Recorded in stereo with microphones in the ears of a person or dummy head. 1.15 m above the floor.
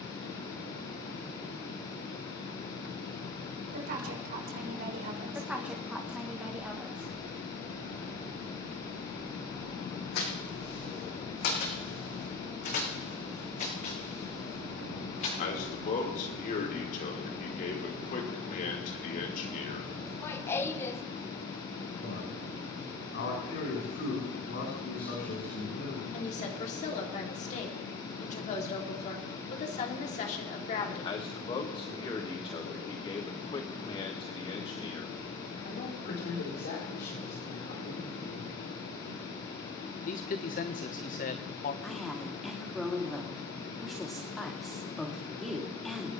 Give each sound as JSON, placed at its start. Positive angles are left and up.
{"t": 3.7, "sound": "a woman speaking", "side_deg": -60, "distance_m": 4.5}
{"t": 5.3, "sound": "a woman speaking", "side_deg": -5, "distance_m": 1.2}
{"t": 10.2, "sound": "footsteps", "side_deg": 65, "distance_m": 3.5}
{"t": 15.4, "sound": "a man speaking", "side_deg": 50, "distance_m": 4.5}
{"t": 20.0, "sound": "laughter", "side_deg": 10, "distance_m": 1.0}
{"t": 22.0, "sound": "a man speaking", "side_deg": 60, "distance_m": 5.0}
{"t": 26.1, "sound": "a woman speaking", "side_deg": 40, "distance_m": 3.0}
{"t": 31.0, "sound": "a man speaking", "side_deg": 30, "distance_m": 2.5}
{"t": 35.6, "sound": "a man speaking", "side_deg": 55, "distance_m": 4.5}
{"t": 40.0, "sound": "a man speaking", "side_deg": 40, "distance_m": 1.1}
{"t": 41.8, "sound": "a woman speaking", "side_deg": 5, "distance_m": 2.5}